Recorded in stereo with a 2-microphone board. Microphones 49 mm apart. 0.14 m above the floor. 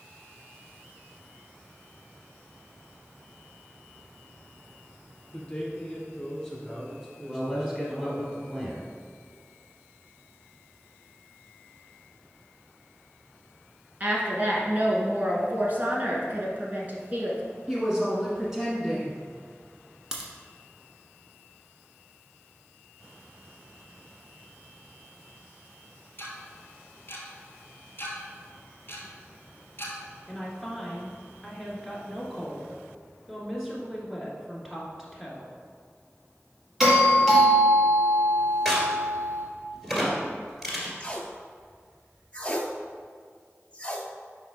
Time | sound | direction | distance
5.3 | a man speaking | 25° left (ahead or behind) | 1.2 m
7.2 | a man speaking | 15° right (ahead or behind) | 2 m
14.0 | a woman speaking | 35° right (ahead or behind) | 1.3 m
17.7 | a woman speaking | 10° right (ahead or behind) | 1.2 m
20.1 | a crack | 15° right (ahead or behind) | 1.2 m
26.2 | ticking | 50° left (ahead or behind) | 1.5 m
30.3 | a woman speaking | 10° right (ahead or behind) | 1.6 m
36.8 | a doorbell | 5° right (ahead or behind) | 2 m
38.6 | a crack | 5° right (ahead or behind) | 1.8 m
41.0 | tape being pulled | 20° left (ahead or behind) | 0.7 m